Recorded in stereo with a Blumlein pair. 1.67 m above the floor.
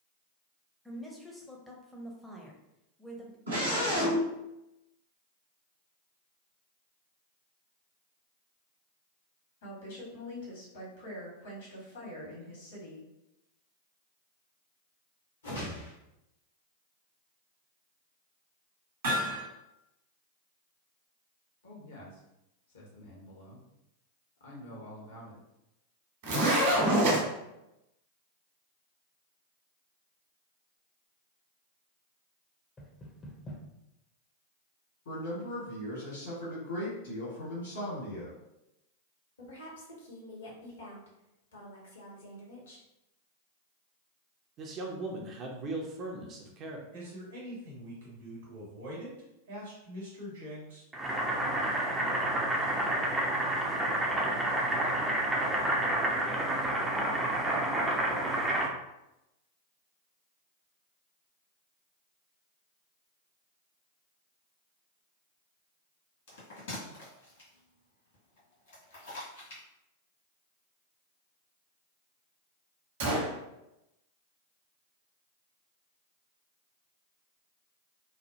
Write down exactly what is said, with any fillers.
Her mistress looked up from the fire, where the... How Bishop Mellitus by prayer quenched a fire in his city. "Oh, yes," says the man below. "I know all about it." For a number of years I suffered a great deal from insomnia. But perhaps the key may yet be found, thought Alexey Alexandrovitch. This young woman had real firmness of character. "Is there anything we can do to avoid it?" asked Mister Jeggs.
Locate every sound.
0.8 s a woman speaking: straight ahead, 0.8 m
3.5 s a scream: 70° right, 1.2 m
9.6 s a woman speaking: 60° left, 1.5 m
15.4 s a whoosh: 70° left, 1.4 m
19.0 s hammering: 60° right, 1.4 m
21.6 s a man speaking: 60° left, 1.2 m
26.2 s a zipper: 50° right, 1.2 m
32.8 s knocking: 20° left, 0.8 m
35.0 s a man speaking: 60° left, 1.8 m
39.4 s a woman speaking: 65° left, 1.3 m
44.6 s a man speaking: 30° right, 0.6 m
46.9 s a man speaking: 70° right, 1.2 m
50.9 s boiling: 10° right, 0.6 m
66.3 s a bell: 60° left, 1.9 m
73.0 s a gunshot: 55° right, 1.1 m